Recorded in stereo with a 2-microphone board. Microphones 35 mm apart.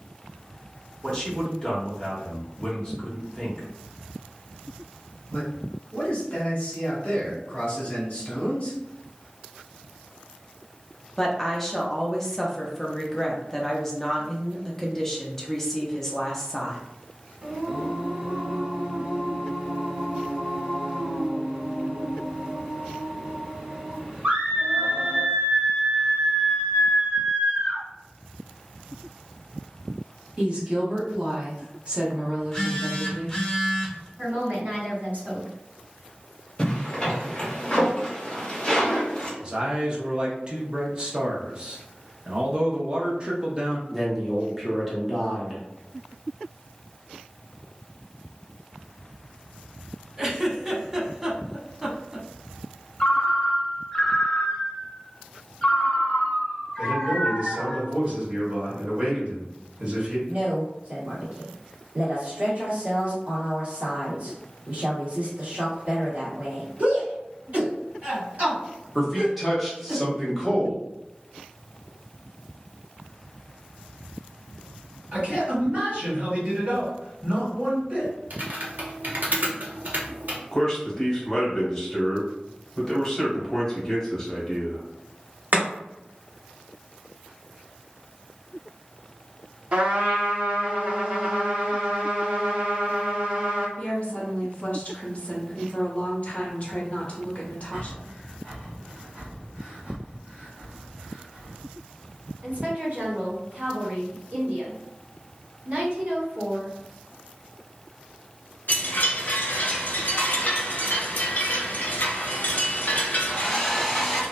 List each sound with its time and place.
1.0 s a man speaking: 25° left (ahead or behind), 1.1 m
5.3 s a man speaking: 40° left (ahead or behind), 1.2 m
11.2 s a woman speaking: 10° left (ahead or behind), 0.6 m
17.4 s singing: 25° right (ahead or behind), 0.8 m
24.2 s a scream: 55° right (ahead or behind), 1.4 m
30.4 s a woman speaking: 35° right (ahead or behind), 0.8 m
32.4 s a phone buzzing: 20° left (ahead or behind), 0.7 m
34.2 s a woman speaking: 50° right (ahead or behind), 1.7 m
36.6 s a zipper: 25° left (ahead or behind), 1.2 m
39.4 s a man speaking: 30° right (ahead or behind), 0.6 m
43.9 s a man speaking: centre (ahead or behind), 0.8 m
50.2 s a giggle: 15° right (ahead or behind), 0.5 m
53.0 s a ringtone: 15° left (ahead or behind), 0.6 m
56.8 s a man speaking: 35° right (ahead or behind), 1.3 m
60.3 s a woman speaking: 50° right (ahead or behind), 1.7 m
66.8 s a shout: 50° right (ahead or behind), 1.8 m
69.0 s a man speaking: 5° right (ahead or behind), 0.9 m
75.1 s a man speaking: 40° right (ahead or behind), 1.7 m
78.3 s typing on a keyboard: 60° right (ahead or behind), 0.6 m
80.5 s a man speaking: 15° left (ahead or behind), 1.1 m
85.5 s chopping: 65° right (ahead or behind), 1.1 m
89.7 s a trumpet: 35° right (ahead or behind), 0.8 m
93.8 s a woman speaking: 45° left (ahead or behind), 0.9 m
97.7 s breathing: 40° right (ahead or behind), 1.6 m
102.4 s a woman speaking: 50° right (ahead or behind), 1.3 m
108.7 s a chime: 65° left (ahead or behind), 0.6 m
113.3 s a hair dryer: 5° left (ahead or behind), 0.6 m